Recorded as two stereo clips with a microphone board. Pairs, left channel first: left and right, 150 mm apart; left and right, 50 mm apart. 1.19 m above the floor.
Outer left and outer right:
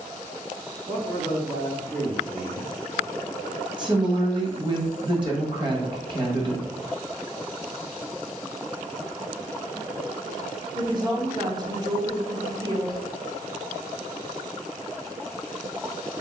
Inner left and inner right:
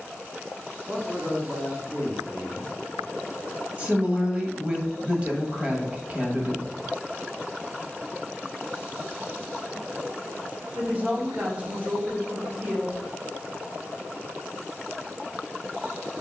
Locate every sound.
0.9 s a man speaking: 70° right (ahead or behind), 1.6 m
3.8 s a woman speaking: 30° right (ahead or behind), 1.0 m
10.8 s a woman speaking: 25° right (ahead or behind), 0.9 m